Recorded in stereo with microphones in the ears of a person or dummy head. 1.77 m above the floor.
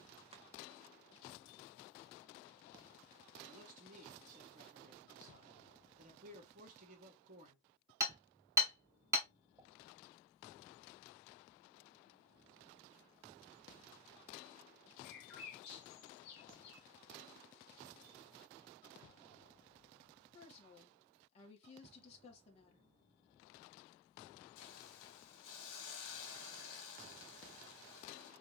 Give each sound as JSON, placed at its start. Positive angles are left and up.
{"t": 0.3, "sound": "chopping", "side_deg": -30, "distance_m": 0.5}
{"t": 3.5, "sound": "a man speaking", "side_deg": -45, "distance_m": 1.0}
{"t": 8.0, "sound": "hammering", "side_deg": -15, "distance_m": 0.7}
{"t": 9.6, "sound": "a pop", "side_deg": -20, "distance_m": 0.7}
{"t": 15.0, "sound": "a bird", "side_deg": 60, "distance_m": 2.5}
{"t": 20.3, "sound": "a woman speaking", "side_deg": 35, "distance_m": 1.7}
{"t": 24.6, "sound": "a hiss", "side_deg": 75, "distance_m": 1.1}